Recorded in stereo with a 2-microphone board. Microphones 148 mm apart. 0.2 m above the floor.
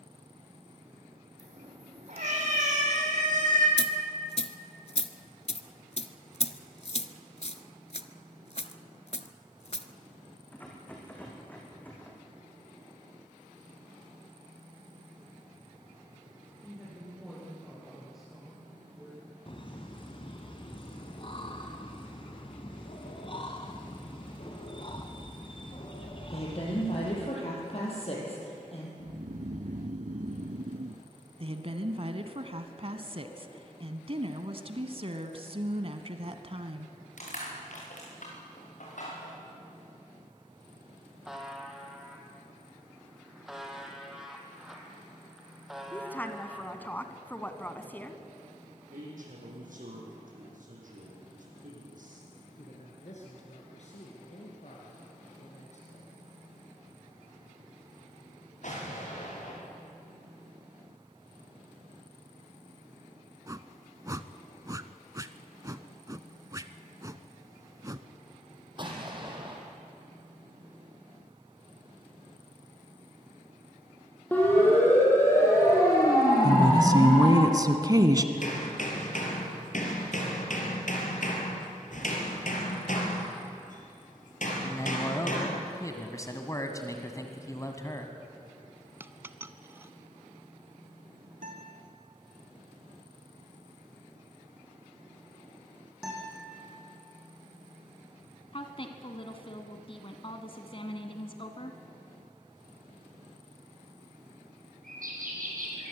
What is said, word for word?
They've been invited for half past six. And they had been invited for half past six, and dinner was to be served soon after that time. It's time enough for our talk, for what brought us here. Each having served such a peace. You did not listen to or receive any thought. Same way that Sir Cage and then moreover, he had never said a word to make her think that he loved her. How thankful little Phil will be when all this examining is over.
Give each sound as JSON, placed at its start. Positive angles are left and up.
{"t": 1.4, "sound": "a cat meowing", "side_deg": -55, "distance_m": 5.5}
{"t": 3.8, "sound": "a dropped coin", "side_deg": 50, "distance_m": 1.0}
{"t": 10.5, "sound": "a rattle", "side_deg": 15, "distance_m": 5.0}
{"t": 16.6, "sound": "a woman speaking", "side_deg": 0, "distance_m": 8.5}
{"t": 19.5, "sound": "laughter", "side_deg": 40, "distance_m": 1.5}
{"t": 26.3, "sound": "a woman speaking", "side_deg": 45, "distance_m": 8.0}
{"t": 29.0, "sound": "snoring", "side_deg": -65, "distance_m": 0.9}
{"t": 31.4, "sound": "a woman speaking", "side_deg": -45, "distance_m": 1.4}
{"t": 37.2, "sound": "crushing", "side_deg": 65, "distance_m": 7.5}
{"t": 41.2, "sound": "a buzzer", "side_deg": -5, "distance_m": 3.0}
{"t": 45.9, "sound": "a woman speaking", "side_deg": 15, "distance_m": 1.8}
{"t": 48.9, "sound": "a man speaking", "side_deg": -70, "distance_m": 8.0}
{"t": 52.6, "sound": "a man speaking", "side_deg": 60, "distance_m": 4.0}
{"t": 58.6, "sound": "an explosion", "side_deg": 60, "distance_m": 10.0}
{"t": 63.5, "sound": "a whoosh", "side_deg": -25, "distance_m": 0.9}
{"t": 68.8, "sound": "an explosion", "side_deg": -35, "distance_m": 4.5}
{"t": 74.3, "sound": "a siren", "side_deg": 10, "distance_m": 6.5}
{"t": 76.4, "sound": "a woman speaking", "side_deg": -25, "distance_m": 1.6}
{"t": 78.3, "sound": "hammering", "side_deg": 70, "distance_m": 4.5}
{"t": 84.6, "sound": "a man speaking", "side_deg": 25, "distance_m": 1.8}
{"t": 89.0, "sound": "a dropped coin", "side_deg": -15, "distance_m": 0.8}
{"t": 91.4, "sound": "a guitar", "side_deg": -75, "distance_m": 2.5}
{"t": 96.0, "sound": "a guitar", "side_deg": -5, "distance_m": 7.5}
{"t": 98.5, "sound": "a woman speaking", "side_deg": 40, "distance_m": 1.5}
{"t": 104.8, "sound": "a bird", "side_deg": -75, "distance_m": 7.0}